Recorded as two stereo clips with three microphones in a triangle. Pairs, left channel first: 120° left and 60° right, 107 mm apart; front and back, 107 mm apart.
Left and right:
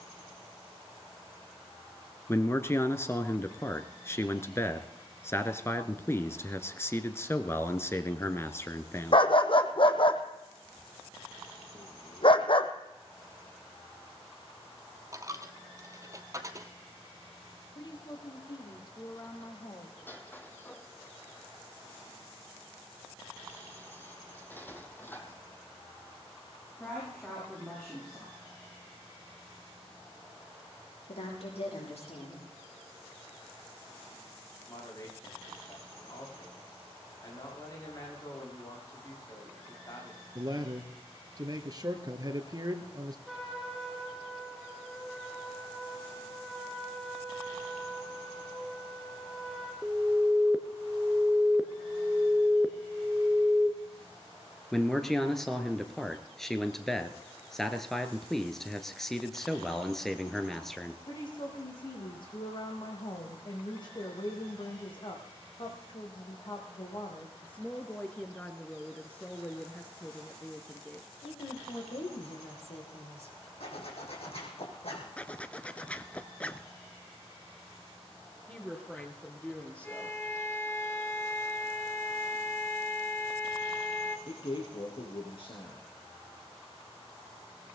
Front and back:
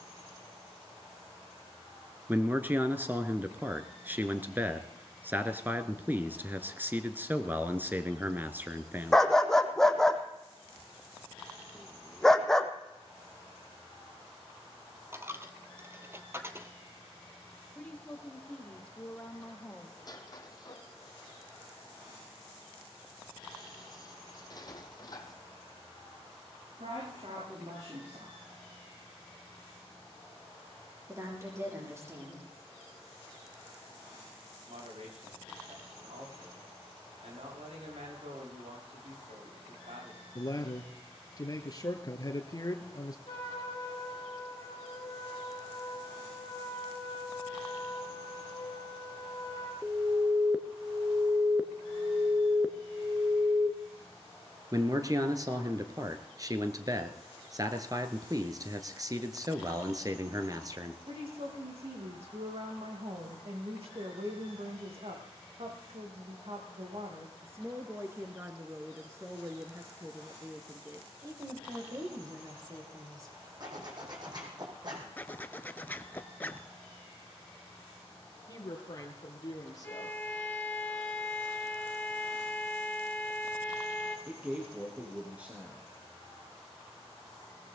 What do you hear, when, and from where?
2.3 s a man speaking: 140° left, 1.2 m
9.1 s a dog barking: 85° left, 1.4 m
15.1 s a dropped coin: 115° right, 1.1 m
17.8 s a woman speaking: 80° left, 3 m
20.0 s a squeak: 50° left, 1.8 m
26.8 s a woman speaking: 155° right, 9 m
31.1 s a woman speaking: 120° left, 7.5 m
34.6 s a man speaking: 175° left, 10 m
40.4 s a man speaking: 30° right, 1.6 m
43.3 s a trumpet: 30° left, 3.5 m
49.8 s an alarm: 125° right, 0.9 m
54.7 s a man speaking: 155° right, 1.5 m
61.1 s a woman speaking: 160° left, 5.5 m
67.4 s a woman speaking: 170° left, 1.2 m
71.2 s a woman speaking: 130° left, 4 m
73.6 s a zipper: 135° left, 4.5 m
75.2 s a zipper: 55° left, 0.7 m
78.5 s a woman speaking: 45° left, 2.5 m
79.8 s a violin: 65° left, 1.9 m
84.3 s a man speaking: 105° left, 2.5 m